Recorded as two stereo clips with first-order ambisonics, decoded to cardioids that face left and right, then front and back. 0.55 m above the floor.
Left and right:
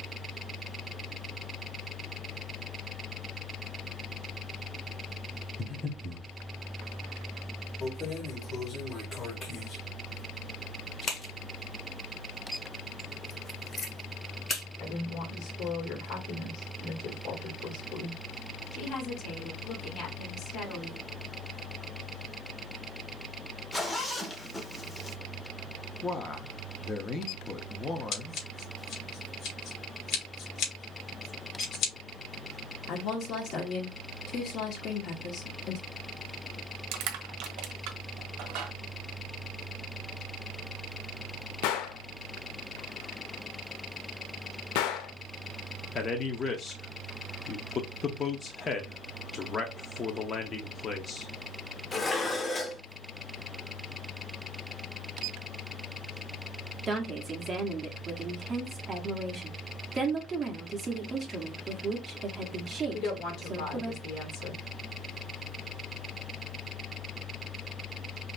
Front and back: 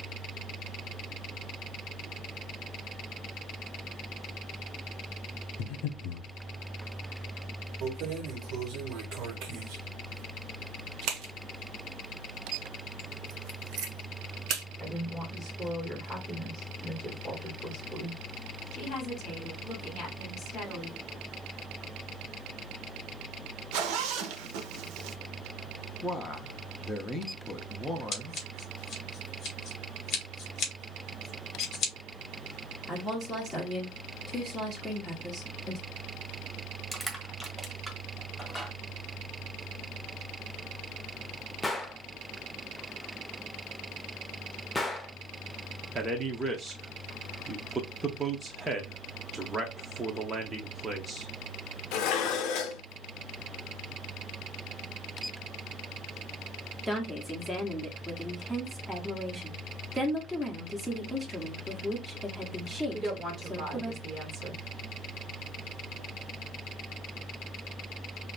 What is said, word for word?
Opening and closing my car keys. I didn't want to spoil your happiness, Midget faltered blissfully. She hesitated, looking at him steadily. Why, there ain't but one. Add one sliced onion, two sliced green peppers, and... At any risk, we put the boat's head direct for the landing place. Dantes examined it with intense admiration, then looked around to see the instrument with which it had been shaped. You don't want to so lie, is the answer.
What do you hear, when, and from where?
5.6 s breathing: 20° left, 1.0 m
7.8 s keys jangling: 150° left, 1.4 m
14.8 s a woman speaking: 105° left, 1.8 m
18.7 s a woman speaking: 40° left, 1.9 m
23.7 s a zipper: 170° left, 0.8 m
26.0 s a man speaking: 75° left, 0.6 m
28.1 s scissors: 45° left, 3 m
32.9 s a woman speaking: 85° left, 1.2 m
36.9 s crushing: 95° right, 1.1 m
41.6 s a gunshot: 80° left, 0.6 m
46.0 s a man speaking: 115° left, 0.6 m
51.9 s dishes clattering: 20° left, 0.7 m
56.9 s a woman speaking: 95° right, 1.0 m
62.9 s a woman speaking: 115° left, 1.8 m